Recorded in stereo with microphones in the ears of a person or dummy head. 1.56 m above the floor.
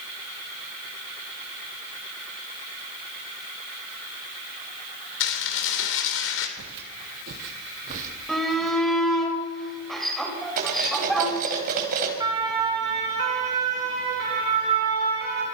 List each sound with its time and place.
5.2 s dishes clattering: 70° left (ahead or behind), 3.5 m
6.6 s footsteps: 60° right (ahead or behind), 3 m; by 9.3 s 40° right (ahead or behind), 5.5 m
8.3 s a shout: 5° left (ahead or behind), 8 m
10.6 s cutlery clinking: 50° right (ahead or behind), 6 m
12.2 s a siren: 20° right (ahead or behind), 5.5 m; by 15.5 s 45° right (ahead or behind), 7.5 m